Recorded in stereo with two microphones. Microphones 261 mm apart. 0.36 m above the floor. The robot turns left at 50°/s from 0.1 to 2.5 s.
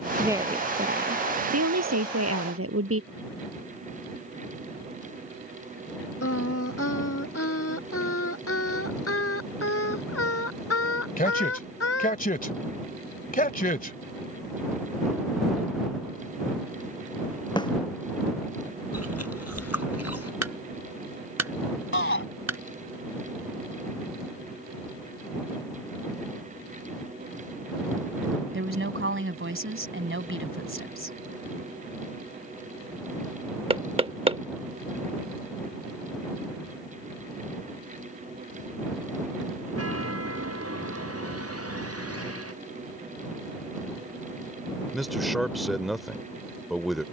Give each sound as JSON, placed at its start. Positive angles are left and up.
{"t": 0.2, "sound": "a woman speaking", "azimuth_deg": -5}
{"t": 6.2, "sound": "singing", "side_deg": 60}
{"t": 11.2, "sound": "a man speaking", "side_deg": 35}
{"t": 17.6, "sound": "a snare drum", "side_deg": 15}
{"t": 18.9, "sound": "chewing", "side_deg": 70}
{"t": 20.4, "sound": "a clunk", "side_deg": -85}
{"t": 21.9, "sound": "a shout", "side_deg": 50}
{"t": 28.5, "sound": "a woman speaking", "side_deg": -50}
{"t": 33.7, "sound": "knocking", "side_deg": -20}
{"t": 39.7, "sound": "a chime", "side_deg": -65}
{"t": 44.9, "sound": "a man speaking", "side_deg": 0}